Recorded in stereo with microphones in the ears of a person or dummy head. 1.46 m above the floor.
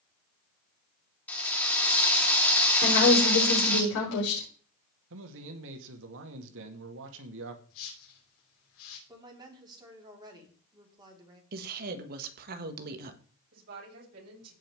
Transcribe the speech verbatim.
And how is the difference to be accomplished? Some of the inmates of the lion's den were watching the op- But my men have started already, replied the ranger. His head was proudly up. His body has been in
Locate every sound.
1.3 s a drill: 10° left (ahead or behind), 3 m
2.8 s a woman speaking: 75° left (ahead or behind), 4.5 m
5.1 s a man speaking: 75° right (ahead or behind), 2 m
7.7 s a whoosh: 80° left, 3.5 m
9.1 s a woman speaking: 25° right (ahead or behind), 4 m
11.5 s a woman speaking: 55° right (ahead or behind), 1.7 m
13.5 s a woman speaking: 50° right (ahead or behind), 9 m